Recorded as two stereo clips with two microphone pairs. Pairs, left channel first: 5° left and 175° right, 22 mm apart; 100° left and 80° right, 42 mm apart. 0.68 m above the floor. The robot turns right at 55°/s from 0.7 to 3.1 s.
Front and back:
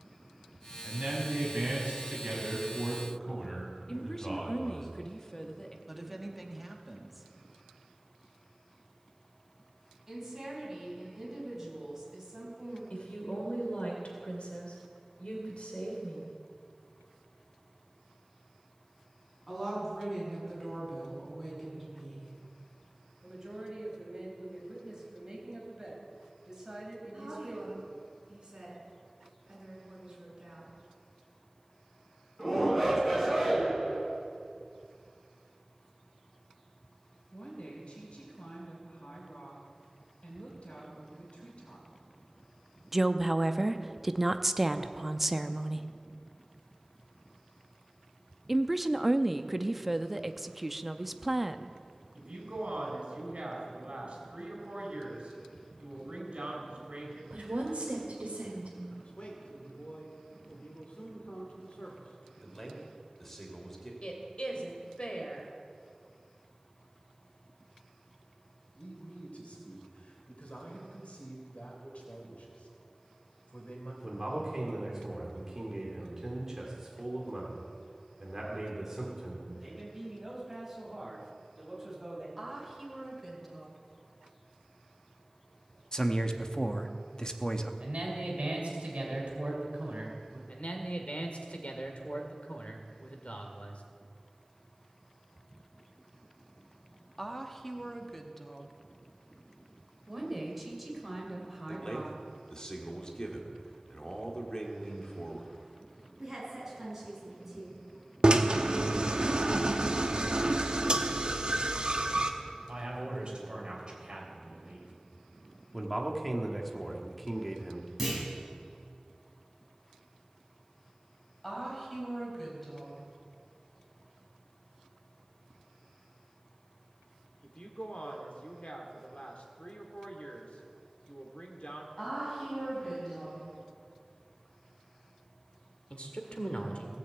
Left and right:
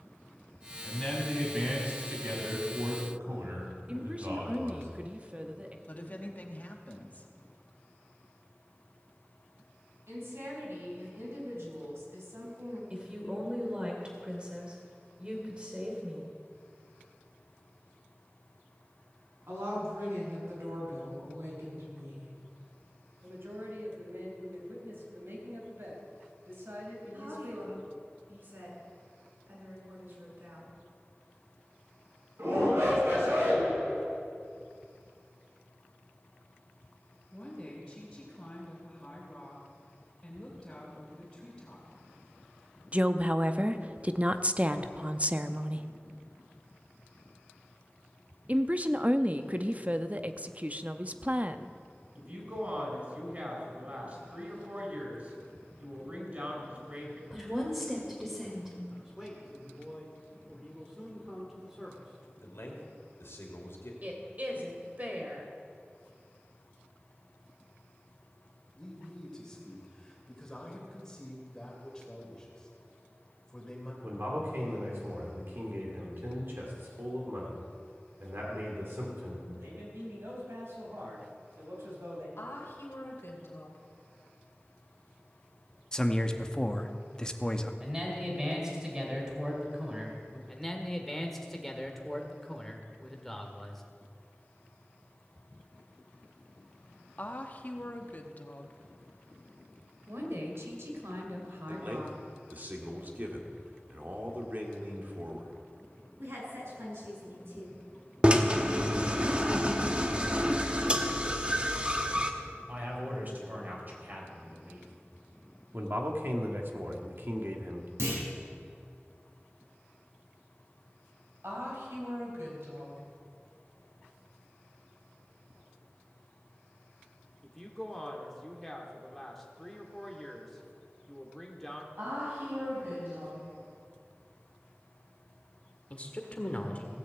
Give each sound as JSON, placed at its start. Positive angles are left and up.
{"t": 0.8, "sound": "a man speaking", "azimuth_deg": 165, "distance_m": 3.5}
{"t": 3.9, "sound": "a woman speaking", "azimuth_deg": -35, "distance_m": 1.0}
{"t": 5.9, "sound": "a woman speaking", "azimuth_deg": 110, "distance_m": 1.4}
{"t": 10.1, "sound": "a woman speaking", "azimuth_deg": -95, "distance_m": 4.0}
{"t": 12.9, "sound": "a woman speaking", "azimuth_deg": -15, "distance_m": 2.5}
{"t": 19.5, "sound": "a woman speaking", "azimuth_deg": -75, "distance_m": 6.5}
{"t": 23.2, "sound": "a woman speaking", "azimuth_deg": -105, "distance_m": 3.5}
{"t": 27.1, "sound": "a woman speaking", "azimuth_deg": -115, "distance_m": 6.0}
{"t": 32.4, "sound": "a shout", "azimuth_deg": -80, "distance_m": 6.0}
{"t": 37.3, "sound": "a woman speaking", "azimuth_deg": 25, "distance_m": 3.5}
{"t": 42.9, "sound": "a woman speaking", "azimuth_deg": -95, "distance_m": 0.5}
{"t": 48.5, "sound": "a woman speaking", "azimuth_deg": -90, "distance_m": 0.5}
{"t": 52.1, "sound": "a woman speaking", "azimuth_deg": -135, "distance_m": 4.5}
{"t": 57.3, "sound": "a woman speaking", "azimuth_deg": -155, "distance_m": 1.9}
{"t": 58.9, "sound": "a man speaking", "azimuth_deg": -5, "distance_m": 2.0}
{"t": 62.4, "sound": "a man speaking", "azimuth_deg": 90, "distance_m": 2.5}
{"t": 64.0, "sound": "a woman speaking", "azimuth_deg": -30, "distance_m": 2.5}
{"t": 68.7, "sound": "a man speaking", "azimuth_deg": 25, "distance_m": 3.5}
{"t": 74.0, "sound": "a man speaking", "azimuth_deg": -95, "distance_m": 2.5}
{"t": 79.5, "sound": "a man speaking", "azimuth_deg": -90, "distance_m": 5.0}
{"t": 82.4, "sound": "a woman speaking", "azimuth_deg": 100, "distance_m": 2.5}
{"t": 85.9, "sound": "a man speaking", "azimuth_deg": 40, "distance_m": 0.8}
{"t": 87.8, "sound": "a man speaking", "azimuth_deg": -155, "distance_m": 3.5}
{"t": 90.5, "sound": "a man speaking", "azimuth_deg": 15, "distance_m": 1.8}
{"t": 97.2, "sound": "a woman speaking", "azimuth_deg": 85, "distance_m": 1.0}
{"t": 100.1, "sound": "a woman speaking", "azimuth_deg": -85, "distance_m": 2.5}
{"t": 101.7, "sound": "a man speaking", "azimuth_deg": -40, "distance_m": 2.0}
{"t": 106.2, "sound": "a woman speaking", "azimuth_deg": -90, "distance_m": 6.5}
{"t": 108.2, "sound": "a drill", "azimuth_deg": -135, "distance_m": 0.8}
{"t": 112.7, "sound": "a man speaking", "azimuth_deg": -120, "distance_m": 3.5}
{"t": 115.7, "sound": "a man speaking", "azimuth_deg": -70, "distance_m": 1.4}
{"t": 118.0, "sound": "a clunk", "azimuth_deg": -90, "distance_m": 6.0}
{"t": 121.4, "sound": "a woman speaking", "azimuth_deg": -65, "distance_m": 4.5}
{"t": 127.4, "sound": "a woman speaking", "azimuth_deg": 15, "distance_m": 1.6}
{"t": 132.0, "sound": "a woman speaking", "azimuth_deg": -60, "distance_m": 4.5}
{"t": 135.9, "sound": "a man speaking", "azimuth_deg": 45, "distance_m": 1.8}